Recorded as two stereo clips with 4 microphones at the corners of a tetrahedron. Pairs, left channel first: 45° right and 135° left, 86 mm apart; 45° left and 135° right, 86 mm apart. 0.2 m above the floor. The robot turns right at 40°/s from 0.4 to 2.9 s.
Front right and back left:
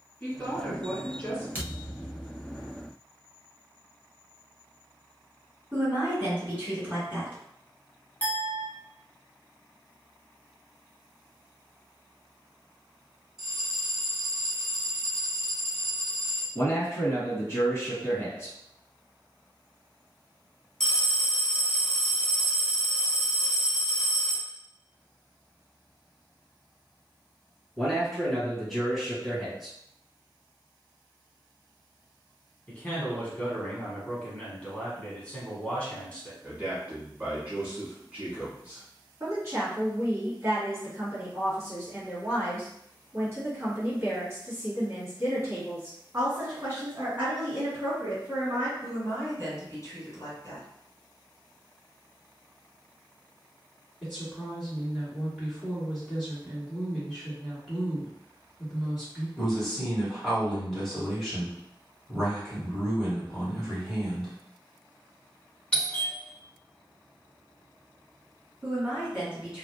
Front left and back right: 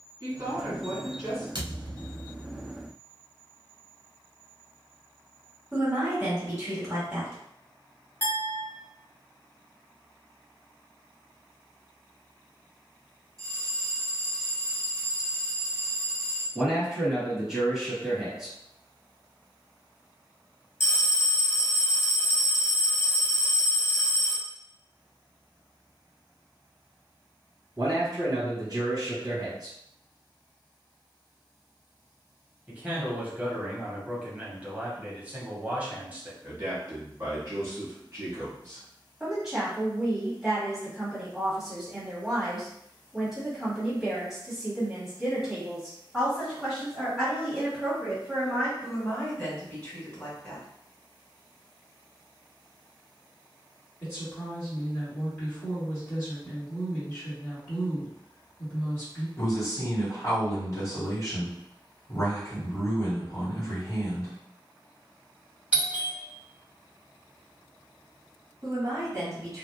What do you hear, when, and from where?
0.2 s a woman speaking: 120° right, 1.8 m; by 1.4 s 75° right, 1.8 m
1.6 s a thud: 165° right, 1.1 m; by 2.9 s 110° right, 1.1 m
5.7 s a woman speaking: 175° right, 1.7 m
8.2 s a clink: 5° left, 1.2 m
13.4 s a bell: 140° right, 1.9 m
16.6 s a man speaking: 50° right, 1.6 m
20.8 s a bell: 30° left, 0.6 m
27.8 s a man speaking: 135° right, 1.7 m
32.7 s a man speaking: 90° right, 1.0 m
36.4 s a man speaking: 160° right, 1.3 m
39.2 s a woman speaking: 145° left, 1.6 m
46.1 s a woman speaking: 155° left, 1.3 m
48.8 s a woman speaking: 15° right, 1.8 m
54.0 s a woman speaking: 50° left, 1.7 m
59.4 s a man speaking: 45° left, 1.6 m
65.7 s a doorbell: 95° right, 1.4 m
68.6 s a woman speaking: 155° right, 1.5 m